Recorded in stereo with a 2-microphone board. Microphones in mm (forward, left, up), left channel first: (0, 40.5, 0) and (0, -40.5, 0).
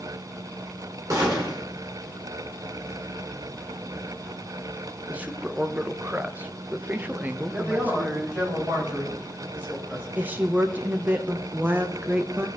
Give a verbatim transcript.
The supraorbital crest, the facial angle. Yeah, they are. They're in general marjorie. If she worked in a bit of wild grapevine,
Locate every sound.
1.1 s a gunshot: 45° right (ahead or behind), 2 m
5.1 s a man speaking: 20° right (ahead or behind), 0.7 m
7.5 s a man speaking: 25° right (ahead or behind), 4 m
10.2 s a woman speaking: 20° right (ahead or behind), 0.7 m